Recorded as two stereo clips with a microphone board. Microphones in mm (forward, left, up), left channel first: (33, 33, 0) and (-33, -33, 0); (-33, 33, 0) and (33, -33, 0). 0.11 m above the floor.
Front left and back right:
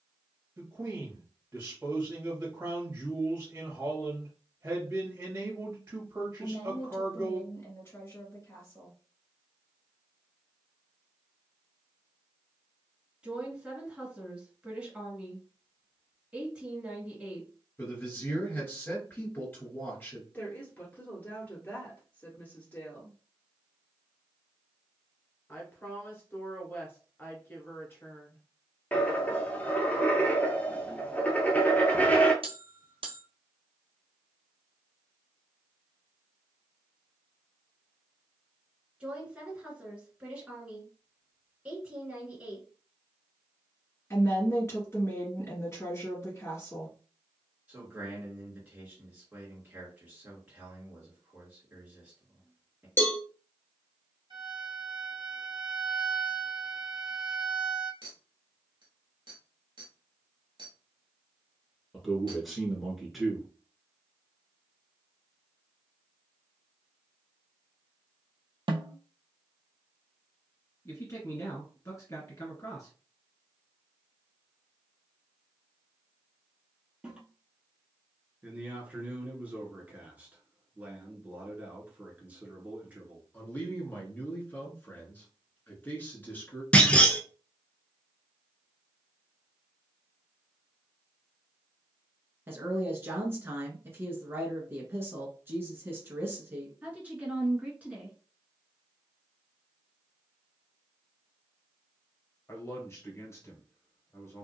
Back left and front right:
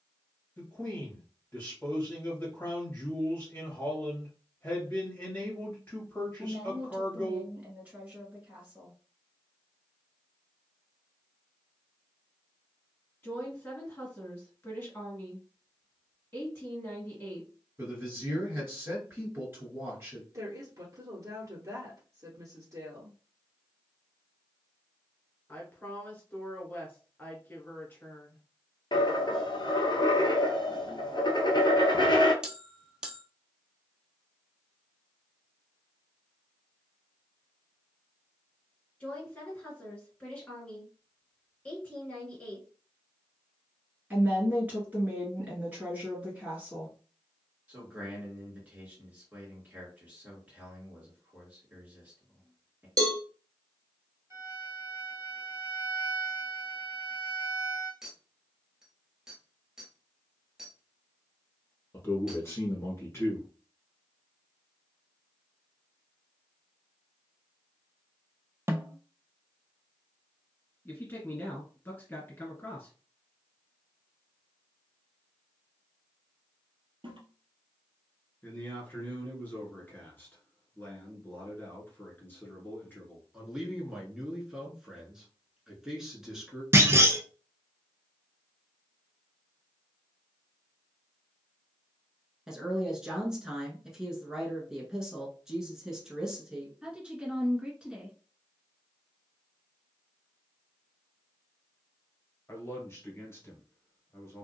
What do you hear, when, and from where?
0.6 s a man speaking: 170° right, 1.9 m
6.4 s a woman speaking: 10° left, 1.6 m
13.2 s a woman speaking: 165° left, 1.8 m
17.8 s a man speaking: 5° right, 2 m
20.3 s a woman speaking: 20° right, 1.4 m
25.5 s a woman speaking: 85° left, 1.4 m
28.9 s a dropped coin: 115° left, 0.6 m
32.4 s a bell: 125° right, 0.9 m
39.0 s a woman speaking: 175° left, 1.7 m
44.1 s a woman speaking: 10° left, 1.8 m
47.7 s a man speaking: 95° right, 1.8 m
53.0 s a cowbell: 15° right, 0.9 m
54.3 s a violin: 100° right, 1.7 m
58.0 s a clink: 125° right, 1.5 m
61.9 s a man speaking: 135° left, 1.3 m
68.7 s a snare drum: 110° right, 0.5 m
70.8 s a man speaking: 80° left, 1.9 m
77.0 s a toilet flushing: 55° right, 0.8 m
78.4 s a man speaking: 175° left, 1.3 m
83.3 s a man speaking: 30° left, 1.1 m
86.7 s a clunk: 20° right, 0.5 m
92.5 s a woman speaking: 120° right, 1.1 m
96.8 s a woman speaking: 105° right, 1.3 m
102.5 s a man speaking: 85° left, 1.4 m